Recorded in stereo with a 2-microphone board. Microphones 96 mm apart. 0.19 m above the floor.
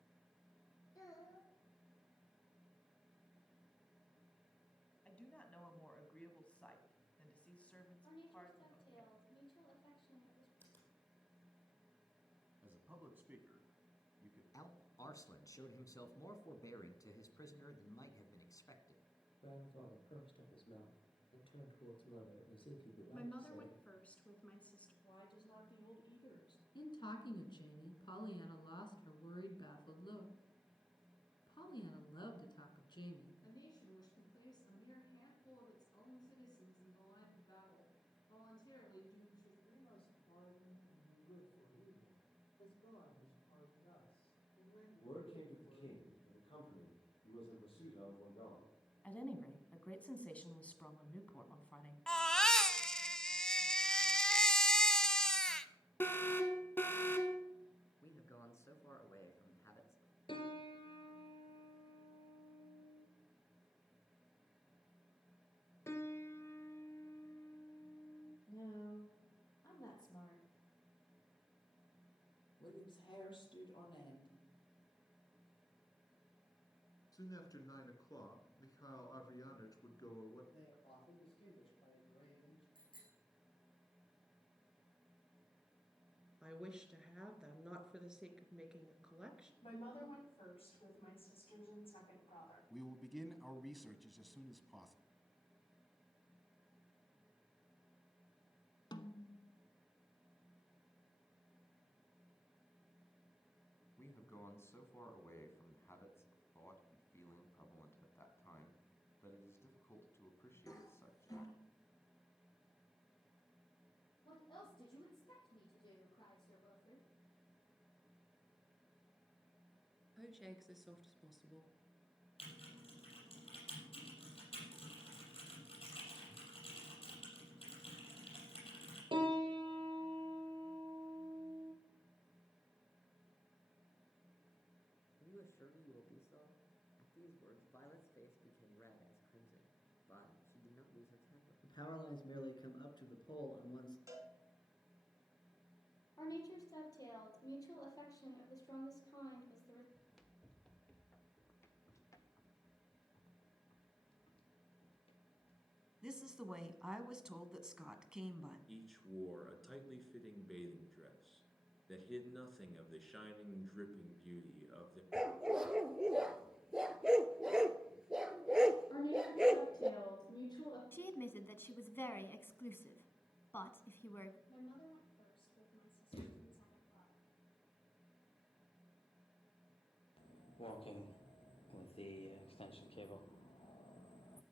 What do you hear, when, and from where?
0.9 s a child speaking: 40° left (ahead or behind), 4 m
5.0 s a woman speaking: 15° left (ahead or behind), 1.4 m
8.0 s a woman speaking: 60° left (ahead or behind), 5.5 m
10.6 s a finger snap: 25° left (ahead or behind), 4.5 m
12.6 s a man speaking: 20° right (ahead or behind), 1.3 m
14.5 s a man speaking: 40° left (ahead or behind), 1.5 m
19.4 s a woman speaking: 65° left (ahead or behind), 3.5 m
23.1 s a woman speaking: 15° left (ahead or behind), 2 m
25.0 s a woman speaking: 50° left (ahead or behind), 4 m
26.8 s a woman speaking: 55° left (ahead or behind), 2.5 m
33.4 s a woman speaking: 45° left (ahead or behind), 2.5 m
39.6 s a man speaking: 65° left (ahead or behind), 9.5 m
45.0 s a man speaking: 75° left (ahead or behind), 5.5 m
49.0 s a woman speaking: 15° left (ahead or behind), 1.5 m
52.1 s a baby crying: 10° left (ahead or behind), 0.7 m
56.0 s an alarm: 25° left (ahead or behind), 1.6 m
58.0 s a man speaking: 30° left (ahead or behind), 1.9 m
60.3 s a piano: 60° left (ahead or behind), 1.7 m
65.9 s a piano: 25° left (ahead or behind), 0.6 m
68.5 s a woman speaking: 40° left (ahead or behind), 5.5 m
72.6 s a woman speaking: 60° left (ahead or behind), 5.5 m
77.1 s a man speaking: 40° left (ahead or behind), 2 m
80.5 s a man speaking: 75° left (ahead or behind), 6.5 m
82.8 s a bicycle bell: 55° left (ahead or behind), 7.5 m
86.4 s a woman speaking: 5° right (ahead or behind), 2.5 m
89.6 s a woman speaking: 75° left (ahead or behind), 9.5 m
92.7 s a man speaking: centre (ahead or behind), 1.2 m
98.9 s a snare drum: 50° left (ahead or behind), 0.8 m
104.0 s a man speaking: 25° left (ahead or behind), 1.8 m
110.7 s a toilet flushing: 40° left (ahead or behind), 3 m
114.2 s a woman speaking: 60° left (ahead or behind), 6 m
120.2 s a woman speaking: centre (ahead or behind), 2 m
122.4 s typing on a keyboard: 80° left, 6.5 m
129.1 s a piano: 60° right (ahead or behind), 1.8 m
135.2 s a man speaking: 25° left (ahead or behind), 2.5 m
141.6 s a man speaking: 50° left (ahead or behind), 2 m
144.1 s a cowbell: 35° right (ahead or behind), 1.6 m
146.2 s a woman speaking: 40° left (ahead or behind), 4.5 m
149.9 s running footsteps: centre (ahead or behind), 2.5 m; by 155.6 s 85° left, 3 m
156.0 s a woman speaking: 5° right (ahead or behind), 1.3 m
158.7 s a man speaking: centre (ahead or behind), 2.5 m
165.1 s a dog barking: 5° right (ahead or behind), 0.8 m
168.9 s a woman speaking: 50° left (ahead or behind), 3 m
170.9 s a woman speaking: 25° left (ahead or behind), 1.2 m
174.5 s a woman speaking: 65° left (ahead or behind), 7.5 m
176.1 s a thud: 85° left, 4 m
180.2 s footsteps: 85° left, 3.5 m; by 184.4 s 40° left (ahead or behind), 1.0 m